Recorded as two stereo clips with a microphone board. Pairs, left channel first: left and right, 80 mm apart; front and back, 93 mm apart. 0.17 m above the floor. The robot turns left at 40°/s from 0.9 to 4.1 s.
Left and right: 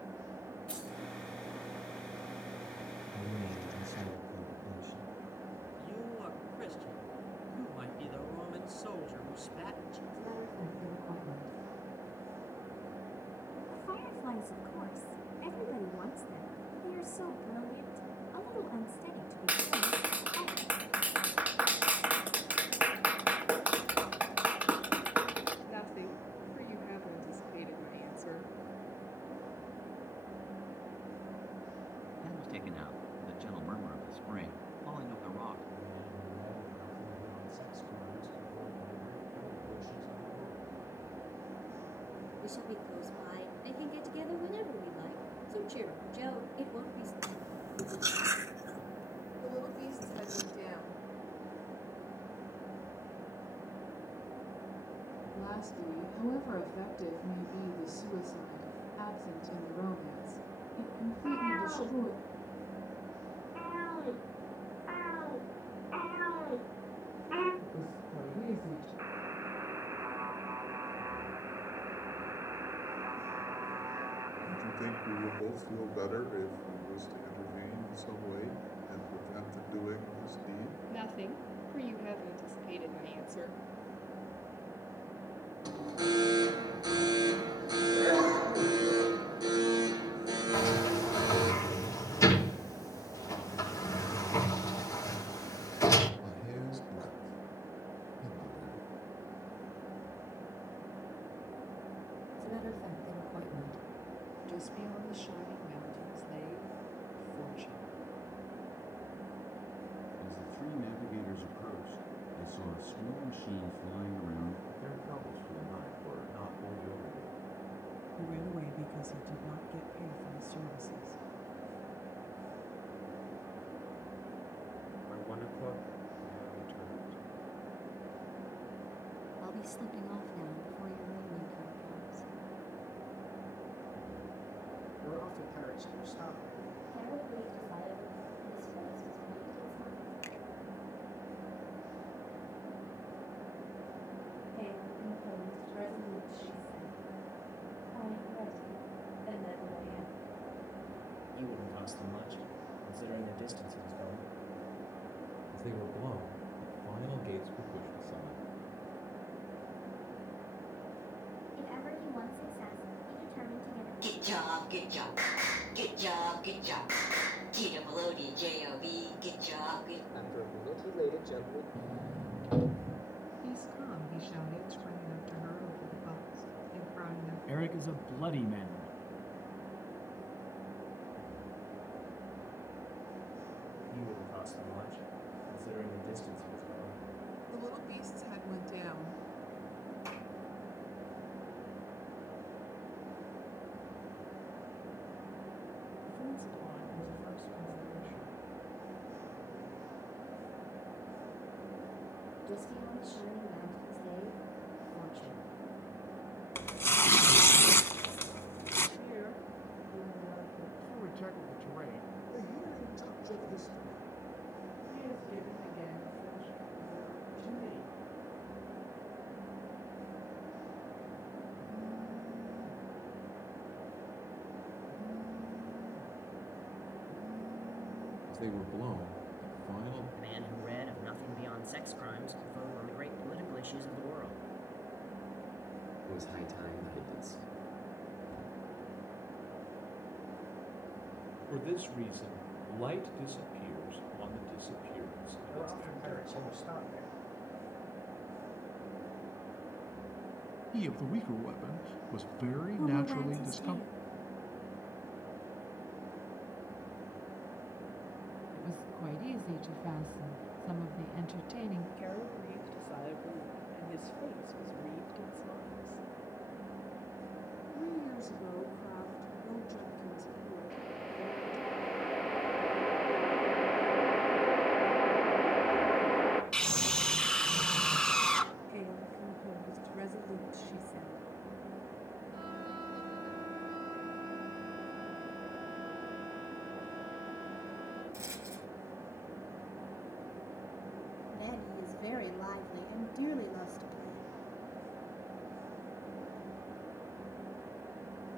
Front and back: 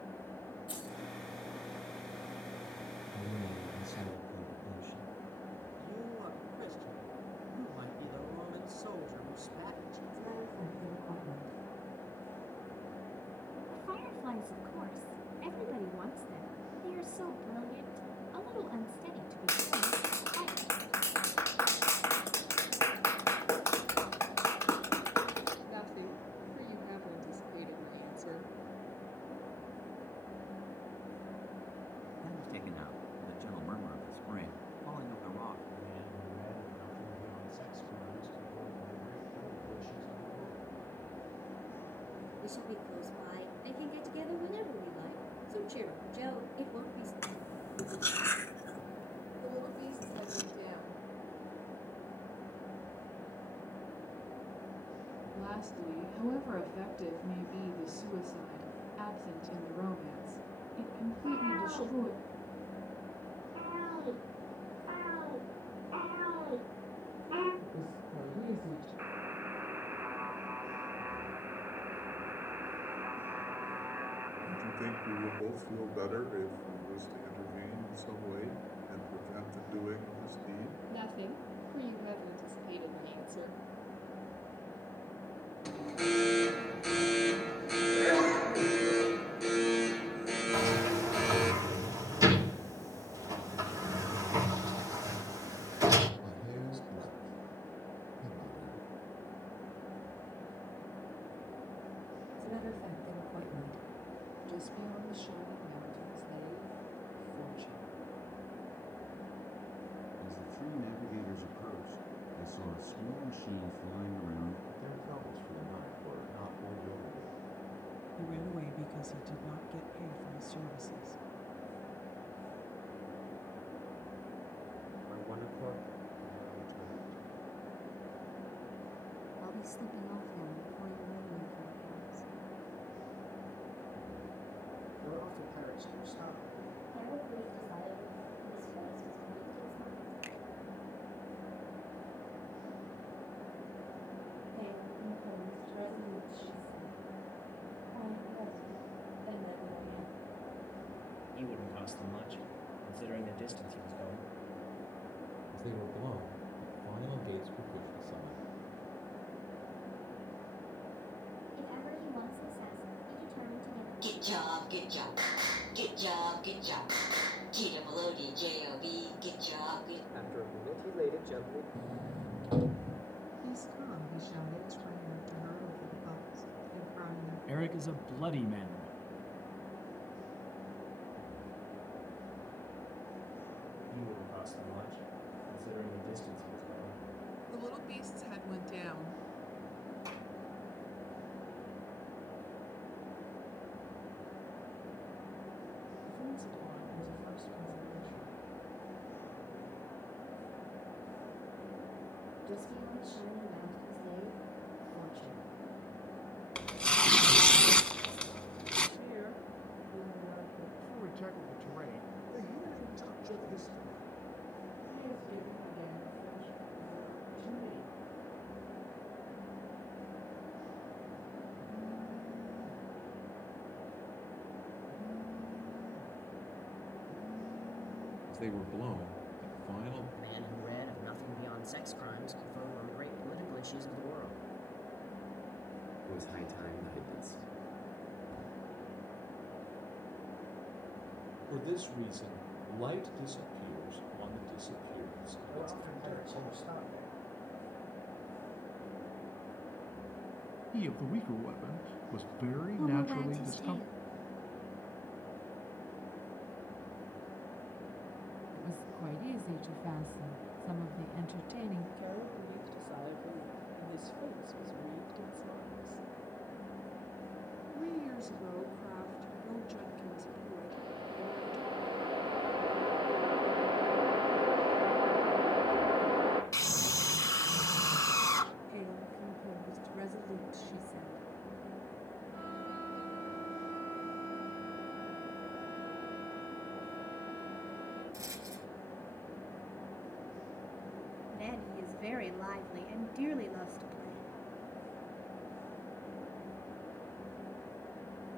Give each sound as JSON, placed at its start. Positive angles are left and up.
{"t": 0.7, "sound": "keys jangling", "azimuth_deg": 15, "distance_m": 10.0}
{"t": 3.1, "sound": "a man speaking", "azimuth_deg": -20, "distance_m": 5.0}
{"t": 5.8, "sound": "a man speaking", "azimuth_deg": -175, "distance_m": 2.0}
{"t": 10.1, "sound": "a woman speaking", "azimuth_deg": -120, "distance_m": 9.5}
{"t": 13.7, "sound": "a woman speaking", "azimuth_deg": 115, "distance_m": 1.5}
{"t": 19.5, "sound": "a clap", "azimuth_deg": -35, "distance_m": 1.2}
{"t": 25.7, "sound": "a woman speaking", "azimuth_deg": 145, "distance_m": 3.0}
{"t": 32.2, "sound": "a man speaking", "azimuth_deg": -25, "distance_m": 1.4}
{"t": 35.7, "sound": "a man speaking", "azimuth_deg": -75, "distance_m": 6.0}
{"t": 42.4, "sound": "a woman speaking", "azimuth_deg": -130, "distance_m": 3.0}
{"t": 47.2, "sound": "cutlery clinking", "azimuth_deg": -55, "distance_m": 1.1}
{"t": 49.4, "sound": "a woman speaking", "azimuth_deg": -175, "distance_m": 7.0}
{"t": 55.4, "sound": "a woman speaking", "azimuth_deg": 105, "distance_m": 2.0}
{"t": 61.1, "sound": "a cat meowing", "azimuth_deg": -170, "distance_m": 7.5}
{"t": 67.6, "sound": "a woman speaking", "azimuth_deg": 165, "distance_m": 7.0}
{"t": 69.0, "sound": "a buzzer", "azimuth_deg": -120, "distance_m": 0.6}
{"t": 74.4, "sound": "a man speaking", "azimuth_deg": 125, "distance_m": 3.0}
{"t": 80.9, "sound": "a woman speaking", "azimuth_deg": -170, "distance_m": 3.5}
{"t": 85.7, "sound": "an alarm", "azimuth_deg": -85, "distance_m": 1.6}
{"t": 90.5, "sound": "a sliding door", "azimuth_deg": 135, "distance_m": 4.0}
{"t": 96.2, "sound": "a man speaking", "azimuth_deg": 180, "distance_m": 6.5}
{"t": 102.4, "sound": "a woman speaking", "azimuth_deg": -125, "distance_m": 4.5}
{"t": 104.5, "sound": "a woman speaking", "azimuth_deg": -175, "distance_m": 3.5}
{"t": 110.2, "sound": "a man speaking", "azimuth_deg": 50, "distance_m": 1.9}
{"t": 114.7, "sound": "a man speaking", "azimuth_deg": -150, "distance_m": 5.5}
{"t": 118.2, "sound": "a woman speaking", "azimuth_deg": -75, "distance_m": 1.2}
{"t": 125.1, "sound": "a man speaking", "azimuth_deg": 150, "distance_m": 2.5}
{"t": 129.4, "sound": "a woman speaking", "azimuth_deg": 5, "distance_m": 1.2}
{"t": 135.0, "sound": "a man speaking", "azimuth_deg": 175, "distance_m": 8.5}
{"t": 136.9, "sound": "a woman speaking", "azimuth_deg": -120, "distance_m": 8.5}
{"t": 140.2, "sound": "a finger snap", "azimuth_deg": 125, "distance_m": 1.3}
{"t": 144.5, "sound": "a woman speaking", "azimuth_deg": -175, "distance_m": 8.0}
{"t": 151.3, "sound": "a man speaking", "azimuth_deg": -75, "distance_m": 4.0}
{"t": 155.5, "sound": "a man speaking", "azimuth_deg": -140, "distance_m": 4.5}
{"t": 161.6, "sound": "a woman speaking", "azimuth_deg": -160, "distance_m": 10.0}
{"t": 164.0, "sound": "singing", "azimuth_deg": -150, "distance_m": 5.5}
{"t": 170.1, "sound": "a man speaking", "azimuth_deg": 120, "distance_m": 5.0}
{"t": 171.8, "sound": "a sliding door", "azimuth_deg": -160, "distance_m": 1.5}
{"t": 173.4, "sound": "a woman speaking", "azimuth_deg": -155, "distance_m": 2.5}
{"t": 177.5, "sound": "a man speaking", "azimuth_deg": 75, "distance_m": 1.0}
{"t": 183.9, "sound": "a man speaking", "azimuth_deg": -140, "distance_m": 8.5}
{"t": 187.5, "sound": "a woman speaking", "azimuth_deg": -85, "distance_m": 1.5}
{"t": 190.1, "sound": "a clap", "azimuth_deg": -135, "distance_m": 4.5}
{"t": 196.0, "sound": "a woman speaking", "azimuth_deg": -155, "distance_m": 5.5}
{"t": 202.5, "sound": "a woman speaking", "azimuth_deg": 175, "distance_m": 4.5}
{"t": 206.6, "sound": "tearing paper", "azimuth_deg": 70, "distance_m": 0.8}
{"t": 209.0, "sound": "a woman speaking", "azimuth_deg": -130, "distance_m": 1.6}
{"t": 210.8, "sound": "a man speaking", "azimuth_deg": 50, "distance_m": 1.2}
{"t": 212.3, "sound": "a man speaking", "azimuth_deg": 140, "distance_m": 5.0}
{"t": 214.9, "sound": "a woman speaking", "azimuth_deg": -170, "distance_m": 8.5}
{"t": 221.6, "sound": "a phone buzzing", "azimuth_deg": -110, "distance_m": 7.5}
{"t": 228.3, "sound": "a man speaking", "azimuth_deg": -95, "distance_m": 2.5}
{"t": 230.2, "sound": "a man speaking", "azimuth_deg": -35, "distance_m": 2.0}
{"t": 236.1, "sound": "a man speaking", "azimuth_deg": -60, "distance_m": 2.5}
{"t": 238.3, "sound": "a cupboard door", "azimuth_deg": 155, "distance_m": 6.0}
{"t": 241.5, "sound": "a man speaking", "azimuth_deg": -155, "distance_m": 4.0}
{"t": 245.5, "sound": "a man speaking", "azimuth_deg": -165, "distance_m": 7.5}
{"t": 250.7, "sound": "a man speaking", "azimuth_deg": 25, "distance_m": 1.0}
{"t": 252.8, "sound": "a woman speaking", "azimuth_deg": 75, "distance_m": 1.7}
{"t": 258.5, "sound": "a woman speaking", "azimuth_deg": -140, "distance_m": 1.1}
{"t": 262.0, "sound": "a woman speaking", "azimuth_deg": 160, "distance_m": 2.5}
{"t": 267.7, "sound": "a woman speaking", "azimuth_deg": 95, "distance_m": 2.0}
{"t": 270.7, "sound": "a whoosh", "azimuth_deg": 180, "distance_m": 2.5}
{"t": 276.5, "sound": "a scream", "azimuth_deg": 15, "distance_m": 1.6}
{"t": 278.7, "sound": "a woman speaking", "azimuth_deg": -135, "distance_m": 2.0}
{"t": 282.3, "sound": "a violin", "azimuth_deg": -110, "distance_m": 9.5}
{"t": 288.1, "sound": "a rattle", "azimuth_deg": -135, "distance_m": 1.7}
{"t": 291.3, "sound": "a woman speaking", "azimuth_deg": 100, "distance_m": 2.5}